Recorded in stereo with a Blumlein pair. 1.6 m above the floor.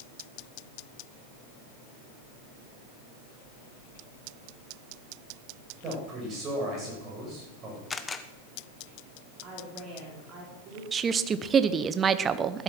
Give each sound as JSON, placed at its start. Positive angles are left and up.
{"t": 5.8, "sound": "a man speaking", "azimuth_deg": -30, "distance_m": 9.0}
{"t": 7.9, "sound": "a camera shutter", "azimuth_deg": 15, "distance_m": 1.1}
{"t": 9.4, "sound": "a woman speaking", "azimuth_deg": -35, "distance_m": 4.0}
{"t": 10.9, "sound": "a woman speaking", "azimuth_deg": -20, "distance_m": 0.9}